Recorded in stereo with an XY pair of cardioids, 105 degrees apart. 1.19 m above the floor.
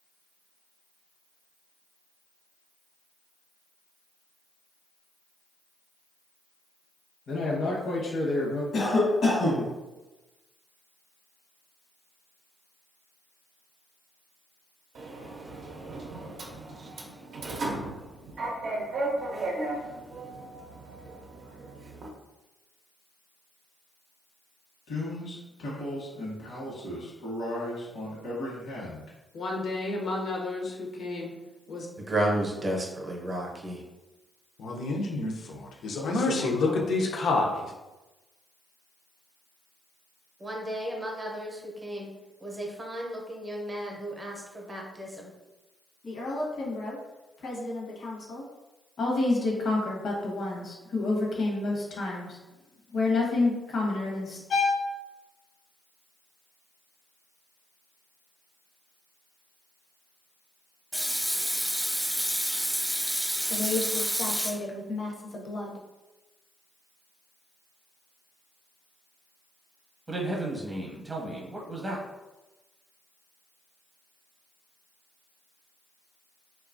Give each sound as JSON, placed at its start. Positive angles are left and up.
{"t": 7.3, "sound": "a man speaking", "azimuth_deg": 55, "distance_m": 0.8}
{"t": 8.7, "sound": "a cough", "azimuth_deg": 65, "distance_m": 1.0}
{"t": 14.9, "sound": "a sliding door", "azimuth_deg": -50, "distance_m": 0.5}
{"t": 24.9, "sound": "a man speaking", "azimuth_deg": 70, "distance_m": 1.0}
{"t": 29.3, "sound": "a woman speaking", "azimuth_deg": 65, "distance_m": 0.7}
{"t": 32.0, "sound": "a man speaking", "azimuth_deg": -30, "distance_m": 0.7}
{"t": 34.6, "sound": "a man speaking", "azimuth_deg": 65, "distance_m": 0.5}
{"t": 36.1, "sound": "a man speaking", "azimuth_deg": 60, "distance_m": 0.5}
{"t": 40.4, "sound": "a woman speaking", "azimuth_deg": -25, "distance_m": 0.7}
{"t": 46.0, "sound": "a woman speaking", "azimuth_deg": 60, "distance_m": 0.9}
{"t": 49.0, "sound": "a woman speaking", "azimuth_deg": 65, "distance_m": 0.9}
{"t": 54.5, "sound": "a violin", "azimuth_deg": 65, "distance_m": 1.0}
{"t": 60.9, "sound": "a running tap", "azimuth_deg": -10, "distance_m": 0.7}
{"t": 63.5, "sound": "a woman speaking", "azimuth_deg": 45, "distance_m": 0.6}
{"t": 70.1, "sound": "a man speaking", "azimuth_deg": -30, "distance_m": 0.8}